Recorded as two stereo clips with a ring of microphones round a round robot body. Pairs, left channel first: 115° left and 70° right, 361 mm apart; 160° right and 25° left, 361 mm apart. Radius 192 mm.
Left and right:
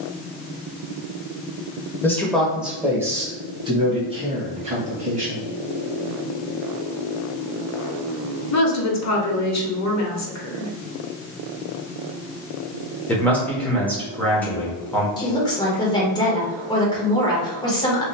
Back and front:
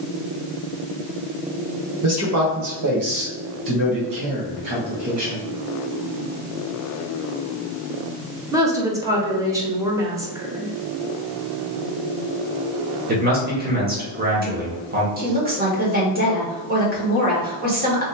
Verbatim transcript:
Mister Botton's face denoted care and complication. Most of its population were massacred. It must be commenced gradually. On she looks like the Vendetta, or the Camorra, or some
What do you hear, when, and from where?
2.0 s a man speaking: 30° left, 1.2 m; by 5.4 s straight ahead, 2.5 m
8.5 s a woman speaking: 100° left, 1.1 m
13.1 s a man speaking: 30° left, 1.3 m
15.2 s a woman speaking: 45° left, 1.4 m